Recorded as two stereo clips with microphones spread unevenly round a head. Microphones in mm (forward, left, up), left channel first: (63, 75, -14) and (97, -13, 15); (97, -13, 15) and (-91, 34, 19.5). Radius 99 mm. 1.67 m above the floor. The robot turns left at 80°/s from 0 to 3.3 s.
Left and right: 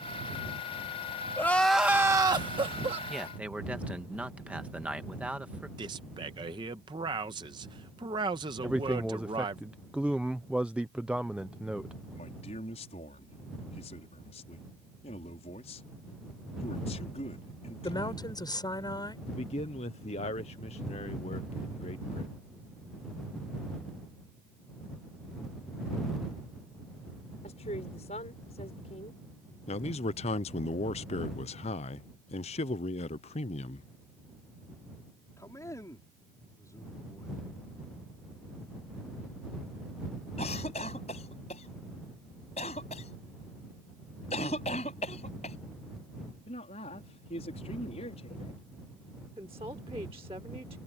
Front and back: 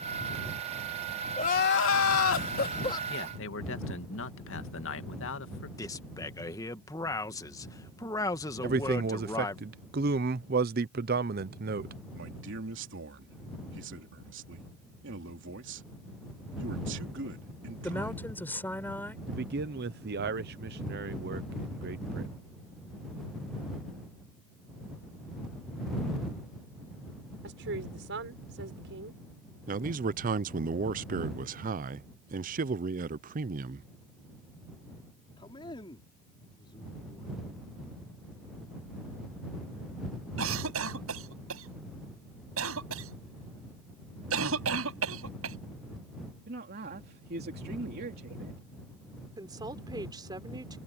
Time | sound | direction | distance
1.4 | crying | 45° left | ?
3.1 | a man speaking | 20° left | ?
5.8 | a man speaking | 85° right | ?
8.6 | a man speaking | 150° right | ?
12.1 | a man speaking | 145° left | ?
17.8 | a woman speaking | 65° left | ?
19.3 | a man speaking | 130° left | ?
27.4 | a woman speaking | 145° left | ?
29.7 | a man speaking | 120° left | ?
35.4 | a man speaking | 50° left | ?
40.4 | a cough | 155° left | ?
46.5 | a woman speaking | 130° left | ?
49.4 | a woman speaking | 125° right | ?